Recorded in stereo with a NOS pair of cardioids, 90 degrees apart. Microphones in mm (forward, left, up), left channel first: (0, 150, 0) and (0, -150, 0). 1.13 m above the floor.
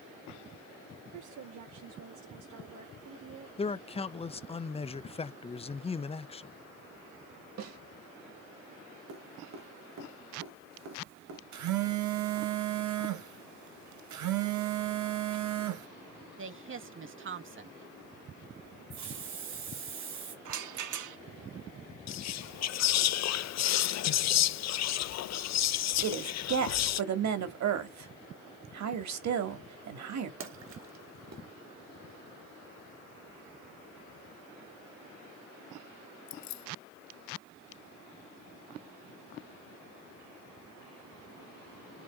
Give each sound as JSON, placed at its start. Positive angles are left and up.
{"t": 1.1, "sound": "a woman speaking", "azimuth_deg": -70, "distance_m": 2.5}
{"t": 3.6, "sound": "a man speaking", "azimuth_deg": 20, "distance_m": 0.6}
{"t": 7.6, "sound": "a snare drum", "azimuth_deg": -60, "distance_m": 2.0}
{"t": 9.1, "sound": "dripping", "azimuth_deg": -60, "distance_m": 4.0}
{"t": 11.5, "sound": "a phone buzzing", "azimuth_deg": -70, "distance_m": 1.5}
{"t": 16.4, "sound": "a woman speaking", "azimuth_deg": -40, "distance_m": 1.6}
{"t": 18.9, "sound": "a hiss", "azimuth_deg": -65, "distance_m": 4.5}
{"t": 20.4, "sound": "a rattle", "azimuth_deg": -70, "distance_m": 1.3}
{"t": 22.1, "sound": "whispering", "azimuth_deg": 55, "distance_m": 0.6}
{"t": 26.0, "sound": "a woman speaking", "azimuth_deg": -60, "distance_m": 2.5}
{"t": 30.4, "sound": "a splash", "azimuth_deg": -55, "distance_m": 3.5}
{"t": 36.3, "sound": "keys jangling", "azimuth_deg": 60, "distance_m": 0.5}